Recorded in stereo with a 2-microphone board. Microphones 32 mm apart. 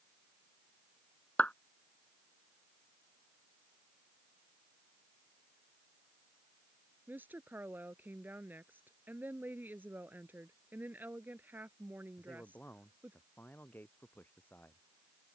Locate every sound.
1.4 s a clap: 45° left (ahead or behind)
7.1 s a woman speaking: 75° right (ahead or behind)
12.2 s a man speaking: 65° left (ahead or behind)